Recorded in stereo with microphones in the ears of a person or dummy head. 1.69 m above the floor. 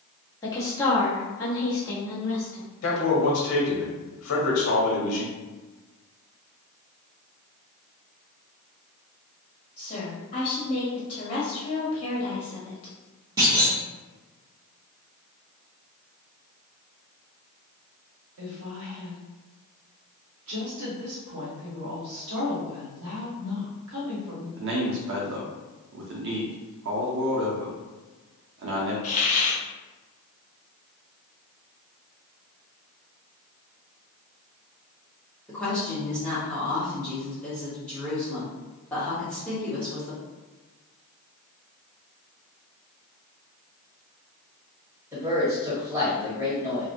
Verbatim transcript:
like a star, unhasting, unresting. Capital at once taken, and Frederick's holiday was... Sir, I should make a terrestrial paradise of it. If I had... Just at this point, they were all startled by a loud knock coming from the... The name is Bedloe, with an E, all the world over. And I never... The question is not how often Jesus visited Jerusalem, but how conspicuous was the The birds took flight with a great noise.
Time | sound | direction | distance
0.4 | a woman speaking | 20° left (ahead or behind) | 1.1 m
2.8 | a man speaking | 85° left | 1.2 m
9.8 | a woman speaking | 30° left (ahead or behind) | 1.5 m
13.4 | a clunk | 15° right (ahead or behind) | 0.8 m
18.4 | a woman speaking | 60° right (ahead or behind) | 0.8 m
24.6 | a man speaking | 55° right (ahead or behind) | 0.5 m
29.0 | a hiss | 40° left (ahead or behind) | 0.5 m
35.5 | a woman speaking | 10° left (ahead or behind) | 1.3 m
45.1 | a man speaking | 15° right (ahead or behind) | 1.4 m